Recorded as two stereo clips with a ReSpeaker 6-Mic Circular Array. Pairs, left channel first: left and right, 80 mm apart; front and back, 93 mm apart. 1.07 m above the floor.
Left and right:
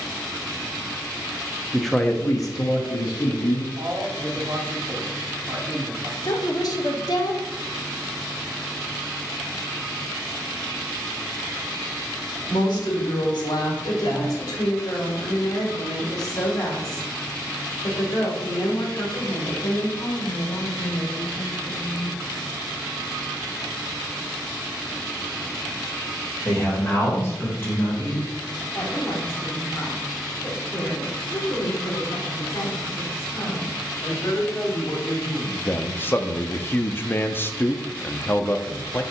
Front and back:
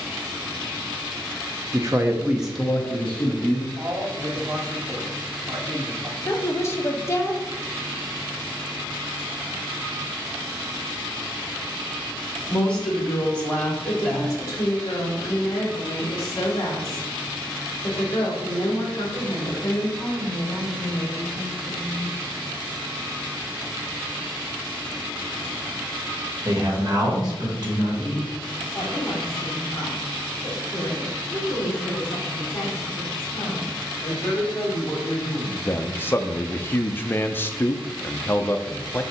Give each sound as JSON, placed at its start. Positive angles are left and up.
{"t": 1.7, "sound": "a man speaking", "azimuth_deg": -170, "distance_m": 0.9}
{"t": 3.8, "sound": "a man speaking", "azimuth_deg": -130, "distance_m": 2.5}
{"t": 6.2, "sound": "a woman speaking", "azimuth_deg": 55, "distance_m": 1.2}
{"t": 12.5, "sound": "a woman speaking", "azimuth_deg": 75, "distance_m": 2.5}
{"t": 13.9, "sound": "a woman speaking", "azimuth_deg": 50, "distance_m": 2.5}
{"t": 20.0, "sound": "a woman speaking", "azimuth_deg": 50, "distance_m": 3.5}
{"t": 26.4, "sound": "a man speaking", "azimuth_deg": 145, "distance_m": 1.7}
{"t": 28.7, "sound": "a woman speaking", "azimuth_deg": 40, "distance_m": 3.0}
{"t": 34.0, "sound": "a man speaking", "azimuth_deg": 50, "distance_m": 3.5}
{"t": 35.6, "sound": "a man speaking", "azimuth_deg": 50, "distance_m": 0.6}